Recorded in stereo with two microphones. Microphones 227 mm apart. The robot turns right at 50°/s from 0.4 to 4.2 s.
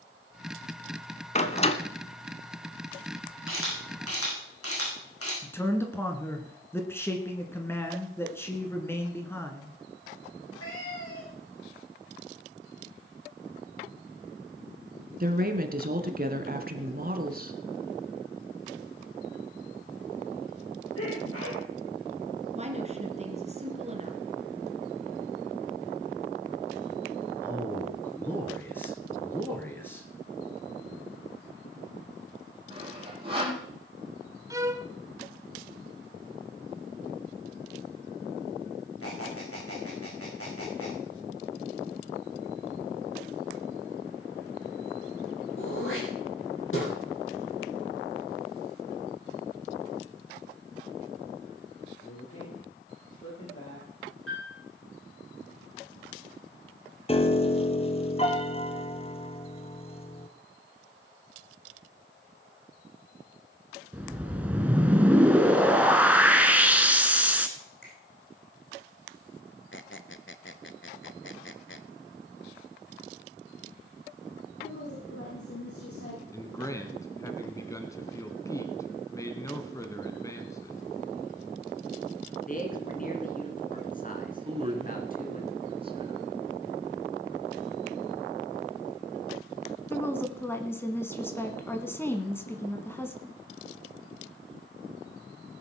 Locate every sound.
1.4 s a door slam: 30° left (ahead or behind), 0.9 m; by 1.8 s 25° left (ahead or behind), 0.9 m
3.5 s a camera shutter: 60° left (ahead or behind), 6 m; by 5.3 s 80° left, 6 m
5.4 s a man speaking: 10° left (ahead or behind), 1.7 m
10.3 s a cat meowing: 85° left, 9 m
15.2 s a woman speaking: 40° right (ahead or behind), 1.4 m
20.9 s a sneeze: 75° left (ahead or behind), 5 m
22.6 s a woman speaking: 30° right (ahead or behind), 2.5 m
27.4 s a man speaking: 10° left (ahead or behind), 2 m
32.7 s sawing: 20° right (ahead or behind), 4.5 m
34.5 s a violin: 15° right (ahead or behind), 0.7 m
39.0 s a squeak: 75° left (ahead or behind), 4.5 m
45.6 s throat clearing: 65° left (ahead or behind), 5 m
52.0 s a man speaking: 70° left (ahead or behind), 4 m
54.3 s a piano: 80° left, 5.5 m
57.1 s a piano: 25° left (ahead or behind), 1.1 m
63.9 s a whoosh: 5° right (ahead or behind), 1.3 m
67.8 s a finger snap: 55° left (ahead or behind), 6.5 m
69.7 s a squeak: 60° left (ahead or behind), 0.7 m
74.6 s a woman speaking: 80° left, 9.5 m
76.3 s a man speaking: 15° left (ahead or behind), 1.2 m
82.5 s a man speaking: 35° left (ahead or behind), 2.5 m
84.5 s a man speaking: 25° right (ahead or behind), 1.9 m
89.9 s a woman speaking: 10° left (ahead or behind), 1.4 m